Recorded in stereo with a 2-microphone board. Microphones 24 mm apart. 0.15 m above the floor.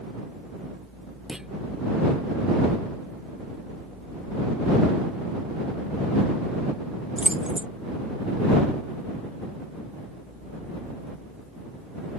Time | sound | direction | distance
1.3 | a clunk | 15° right (ahead or behind) | ?
7.2 | keys jangling | 45° right (ahead or behind) | ?